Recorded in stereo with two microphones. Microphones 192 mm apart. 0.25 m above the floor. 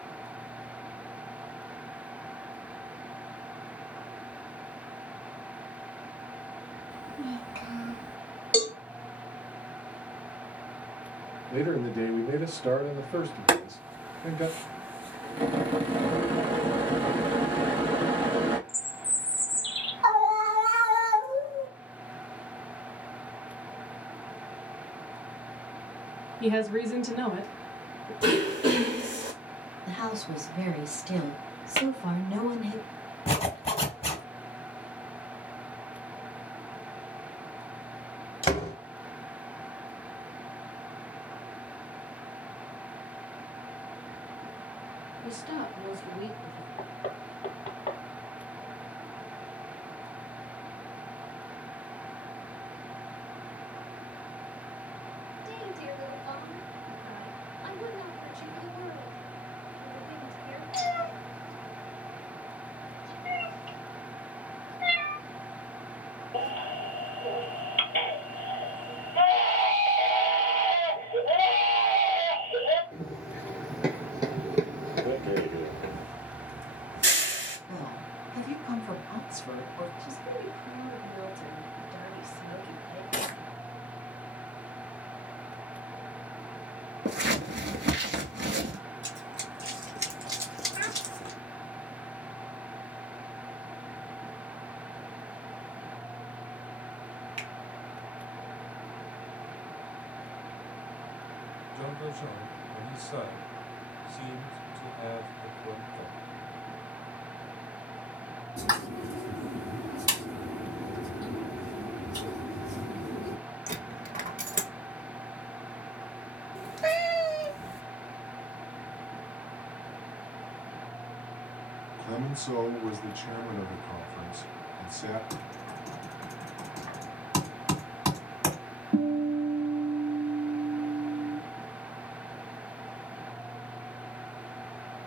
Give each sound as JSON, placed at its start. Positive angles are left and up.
{"t": 6.9, "sound": "a child speaking", "side_deg": -30, "distance_m": 2.0}
{"t": 8.5, "sound": "a cowbell", "side_deg": 5, "distance_m": 0.7}
{"t": 11.5, "sound": "a man speaking", "side_deg": -20, "distance_m": 1.1}
{"t": 13.5, "sound": "boiling", "side_deg": -30, "distance_m": 0.9}
{"t": 18.7, "sound": "a bird", "side_deg": 30, "distance_m": 0.7}
{"t": 20.0, "sound": "a scream", "side_deg": -30, "distance_m": 1.1}
{"t": 26.4, "sound": "a woman speaking", "side_deg": 0, "distance_m": 1.5}
{"t": 28.2, "sound": "throat clearing", "side_deg": -25, "distance_m": 1.6}
{"t": 29.9, "sound": "a woman speaking", "side_deg": -5, "distance_m": 1.6}
{"t": 31.8, "sound": "tapping", "side_deg": -15, "distance_m": 1.3}
{"t": 33.3, "sound": "a zipper", "side_deg": 30, "distance_m": 1.0}
{"t": 38.4, "sound": "a door slam", "side_deg": 30, "distance_m": 1.0}
{"t": 45.2, "sound": "a woman speaking", "side_deg": -25, "distance_m": 1.6}
{"t": 46.8, "sound": "knocking", "side_deg": 35, "distance_m": 0.9}
{"t": 55.5, "sound": "a woman speaking", "side_deg": 0, "distance_m": 1.9}
{"t": 60.7, "sound": "a cat meowing", "side_deg": -5, "distance_m": 1.5}
{"t": 66.3, "sound": "a baby crying", "side_deg": -35, "distance_m": 1.8}
{"t": 72.9, "sound": "running footsteps", "side_deg": 25, "distance_m": 1.0}
{"t": 75.0, "sound": "a rattle", "side_deg": -70, "distance_m": 1.0}
{"t": 77.7, "sound": "a woman speaking", "side_deg": 5, "distance_m": 1.8}
{"t": 80.0, "sound": "a woman speaking", "side_deg": -5, "distance_m": 1.3}
{"t": 83.1, "sound": "crushing", "side_deg": 40, "distance_m": 0.6}
{"t": 87.0, "sound": "scissors", "side_deg": -70, "distance_m": 0.7}
{"t": 89.0, "sound": "running footsteps", "side_deg": -70, "distance_m": 1.2}
{"t": 90.8, "sound": "a child speaking", "side_deg": -25, "distance_m": 0.6}
{"t": 97.4, "sound": "a finger snap", "side_deg": -30, "distance_m": 2.0}
{"t": 101.8, "sound": "a man speaking", "side_deg": 25, "distance_m": 1.0}
{"t": 108.6, "sound": "a pop", "side_deg": -20, "distance_m": 1.9}
{"t": 113.7, "sound": "a dropped coin", "side_deg": -45, "distance_m": 0.7}
{"t": 116.5, "sound": "a cat meowing", "side_deg": 0, "distance_m": 1.0}
{"t": 122.0, "sound": "a man speaking", "side_deg": -10, "distance_m": 2.0}
{"t": 125.3, "sound": "typing on a keyboard", "side_deg": -20, "distance_m": 2.0}
{"t": 128.9, "sound": "a guitar", "side_deg": -60, "distance_m": 0.8}